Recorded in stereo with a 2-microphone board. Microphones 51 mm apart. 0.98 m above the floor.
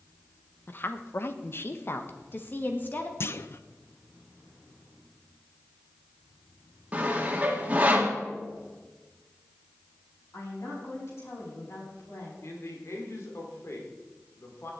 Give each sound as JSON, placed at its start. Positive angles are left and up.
{"t": 0.7, "sound": "a woman speaking", "side_deg": 40, "distance_m": 1.0}
{"t": 3.2, "sound": "a clunk", "side_deg": 50, "distance_m": 0.6}
{"t": 6.9, "sound": "sawing", "side_deg": -30, "distance_m": 2.0}
{"t": 10.3, "sound": "a woman speaking", "side_deg": 55, "distance_m": 6.5}
{"t": 12.4, "sound": "a man speaking", "side_deg": 60, "distance_m": 3.0}